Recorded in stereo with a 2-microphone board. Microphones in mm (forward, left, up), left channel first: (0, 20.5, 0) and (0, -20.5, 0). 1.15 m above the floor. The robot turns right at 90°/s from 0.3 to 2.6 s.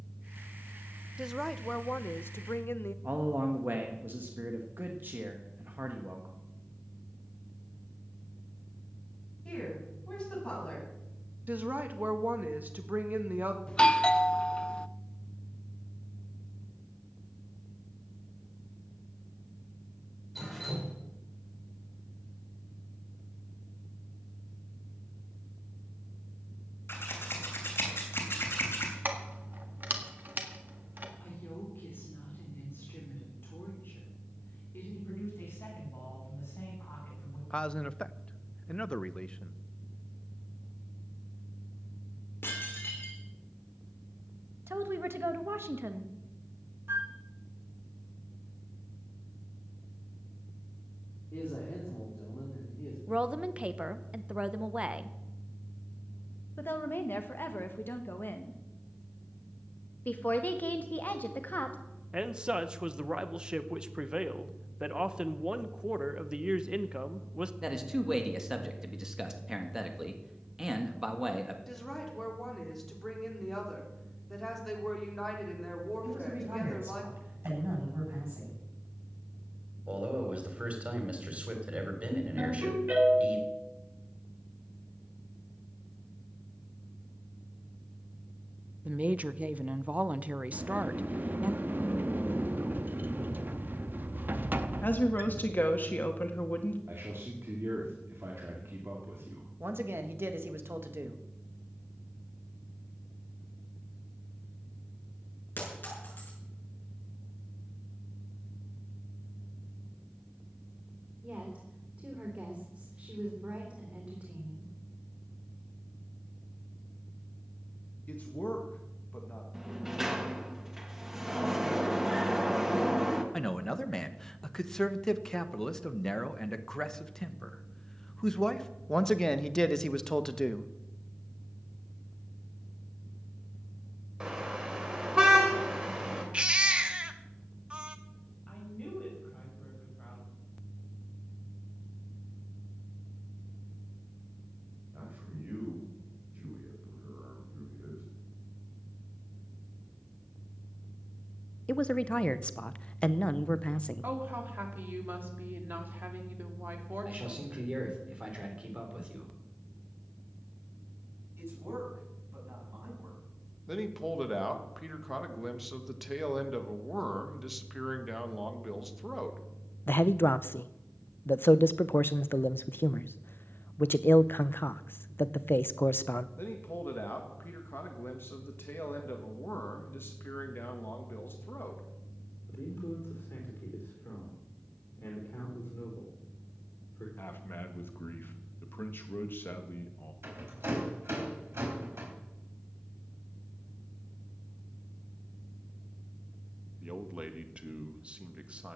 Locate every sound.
1.2 s a woman speaking: 30° right, 0.7 m; by 2.9 s 100° left, 0.7 m
3.0 s a man speaking: 60° right (ahead or behind), 1.3 m
9.4 s a woman speaking: 20° left (ahead or behind), 7 m
11.5 s a woman speaking: 45° right (ahead or behind), 1.7 m
13.7 s a doorbell: 20° left (ahead or behind), 0.5 m
20.4 s dripping: centre (ahead or behind), 5 m
26.9 s scissors: 80° left, 3.5 m
29.1 s keys jangling: 50° right (ahead or behind), 1.7 m
31.2 s a woman speaking: 60° left (ahead or behind), 4 m
34.9 s a man speaking: 70° left (ahead or behind), 8 m
37.5 s a man speaking: 25° left (ahead or behind), 0.6 m
42.4 s dishes clattering: 65° left (ahead or behind), 3 m
44.7 s a woman speaking: 85° right, 1.3 m
46.9 s a flute: 70° right (ahead or behind), 1.6 m
51.3 s a man speaking: 55° left (ahead or behind), 3.5 m
53.1 s a woman speaking: 25° right (ahead or behind), 1.0 m
56.6 s a woman speaking: 60° left (ahead or behind), 1.6 m
60.0 s a woman speaking: 45° left (ahead or behind), 1.7 m
62.1 s a man speaking: 20° right (ahead or behind), 1.0 m
67.6 s a man speaking: 15° right (ahead or behind), 1.7 m
71.7 s a woman speaking: centre (ahead or behind), 3.5 m
76.0 s a man speaking: 70° right (ahead or behind), 9.5 m
79.9 s a man speaking: 30° right (ahead or behind), 3.5 m
82.4 s a ringtone: 60° right (ahead or behind), 8.5 m
88.8 s a woman speaking: 40° right (ahead or behind), 0.6 m
90.5 s a sliding door: 50° right (ahead or behind), 0.8 m
94.8 s a woman speaking: 50° left (ahead or behind), 1.8 m
96.9 s a man speaking: 75° right (ahead or behind), 2 m
99.6 s a man speaking: 70° right (ahead or behind), 1.6 m
105.6 s a clink: 50° left (ahead or behind), 8 m
111.2 s a woman speaking: 40° right (ahead or behind), 3.5 m
118.1 s a man speaking: 35° left (ahead or behind), 1.7 m
119.5 s a sliding door: 10° right (ahead or behind), 1.8 m
123.3 s a man speaking: 10° left (ahead or behind), 1.1 m
128.9 s a man speaking: 15° left (ahead or behind), 0.9 m
134.2 s a car horn: 25° right (ahead or behind), 3 m
136.3 s a baby crying: 25° right (ahead or behind), 1.1 m
138.5 s a woman speaking: 20° left (ahead or behind), 6 m
144.9 s a man speaking: 50° right (ahead or behind), 4.5 m
151.7 s a man speaking: 30° left (ahead or behind), 0.7 m
154.0 s a woman speaking: 60° right (ahead or behind), 2.5 m
157.1 s a man speaking: 30° right (ahead or behind), 3.5 m
161.4 s a man speaking: 90° right, 7.5 m
163.7 s a man speaking: 10° right (ahead or behind), 1.6 m
169.9 s a man speaking: 60° left (ahead or behind), 0.6 m
176.4 s a man speaking: 65° left (ahead or behind), 1.7 m
182.5 s a man speaking: 75° left (ahead or behind), 4 m
187.2 s a man speaking: 60° left (ahead or behind), 1.7 m
190.2 s a rattle: 80° right, 4 m
196.8 s a man speaking: 25° right (ahead or behind), 1.5 m